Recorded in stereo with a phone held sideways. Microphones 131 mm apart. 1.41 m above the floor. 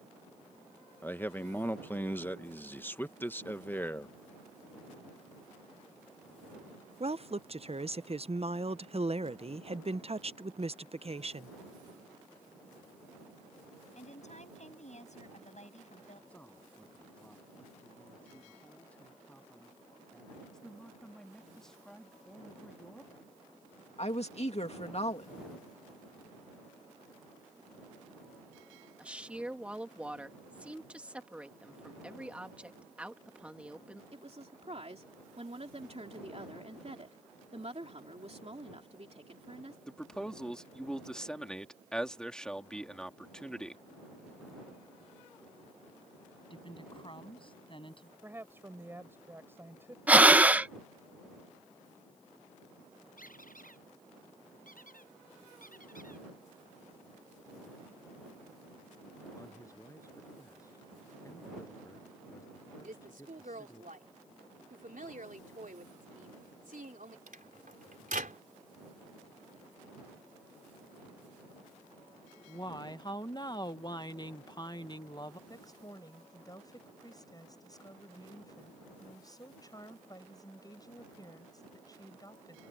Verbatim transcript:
I have a monoplane that is the swiftest ever. Ralph looked at her as if his mild hilarity had been touched with mystification. And in time came the answer of the lady who built the... Is the mark on my neck described all over Europe? I was eager for knowledge. A sheer wall of water seemed to separate them from every object out upon the open. It was a surprise when one of them turned to the other and fed it. The mother hummer was small enough to be taken for a nest. The proposals you will disseminate as there shall be an opportunity. Dip into crumbs, then into... Perhaps from the abstract scientific... It is the schoolgirl's life, who familiarly toy with its evil, seeing only... Why, how now, whining, pining love? Next morning, the Delphic priestess discovered an infant and was so charmed by his engaging appearance that she adopted him.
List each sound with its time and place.
1.0 s a man speaking: 15° left (ahead or behind)
7.0 s a woman speaking: 45° right (ahead or behind)
13.9 s a woman speaking: 55° left (ahead or behind)
16.3 s a man speaking: 10° left (ahead or behind)
20.5 s a woman speaking: 5° left (ahead or behind)
24.0 s a woman speaking: 50° left (ahead or behind)
29.0 s a woman speaking: 10° right (ahead or behind)
34.1 s a woman speaking: 50° right (ahead or behind)
39.9 s a man speaking: 5° left (ahead or behind)
46.5 s a woman speaking: 40° left (ahead or behind)
48.2 s a woman speaking: 15° right (ahead or behind)
50.1 s breathing: 10° right (ahead or behind)
53.2 s a squeak: 80° left
59.4 s a man speaking: 25° left (ahead or behind)
62.8 s a woman speaking: 75° right (ahead or behind)
67.3 s a microwave: 80° right
72.4 s a woman speaking: 30° left (ahead or behind)
75.5 s a woman speaking: 30° left (ahead or behind)